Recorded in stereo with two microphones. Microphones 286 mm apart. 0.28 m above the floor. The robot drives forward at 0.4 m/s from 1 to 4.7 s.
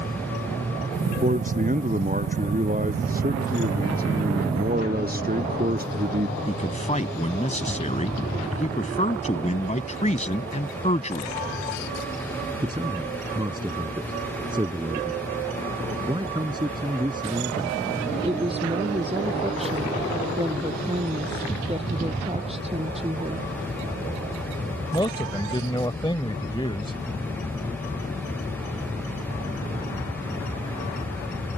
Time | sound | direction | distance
1.2 | a man speaking | 30° right (ahead or behind) | ?
6.5 | a man speaking | 25° left (ahead or behind) | ?
12.6 | a man speaking | 15° right (ahead or behind) | ?
18.2 | a woman speaking | 20° right (ahead or behind) | ?
24.9 | a man speaking | 15° left (ahead or behind) | ?